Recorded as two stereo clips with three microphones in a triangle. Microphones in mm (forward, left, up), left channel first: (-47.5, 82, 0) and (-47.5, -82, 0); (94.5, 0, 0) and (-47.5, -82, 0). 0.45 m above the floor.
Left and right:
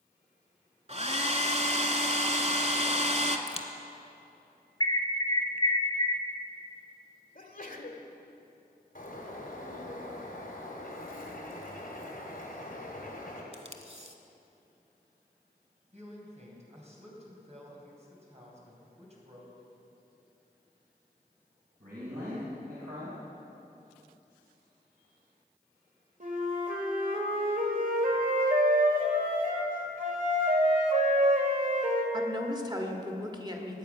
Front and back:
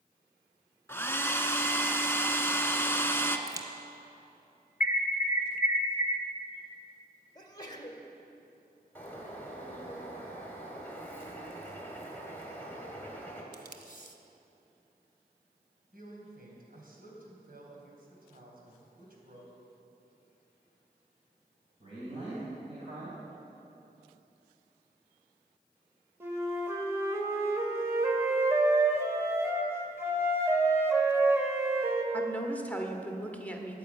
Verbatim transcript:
Feeling faint, I slipped and fell against the talisman, which broke. Green light, I cried. I've noticed how you've been looking at me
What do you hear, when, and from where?
0.9 s a hair dryer: 45° right, 0.9 m
3.5 s a crack: 140° left, 1.2 m
4.8 s an alarm: 40° left, 1.2 m
7.3 s a sneeze: 90° left, 1.4 m
8.9 s a bird: 105° left, 2.5 m
13.5 s tape being pulled: 140° right, 1.0 m
15.9 s a man speaking: 135° right, 3.5 m
21.8 s a man speaking: 100° right, 3 m
26.2 s a flute: 80° right, 1.8 m
32.1 s a woman speaking: 45° right, 1.3 m